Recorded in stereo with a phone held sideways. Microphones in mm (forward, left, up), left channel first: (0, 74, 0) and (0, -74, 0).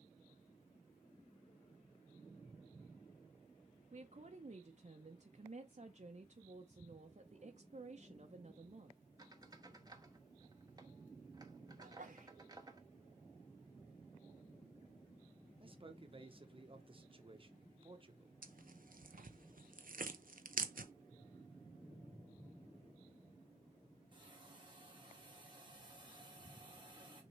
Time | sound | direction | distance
3.9 | a woman speaking | 55° right (ahead or behind) | 0.7 m
9.2 | a squeak | 25° right (ahead or behind) | 1.0 m
11.8 | a sneeze | 65° right (ahead or behind) | 0.7 m
15.6 | a man speaking | 40° right (ahead or behind) | 0.9 m
18.4 | tearing paper | 70° right (ahead or behind) | 0.7 m
24.1 | a hiss | 30° right (ahead or behind) | 1.9 m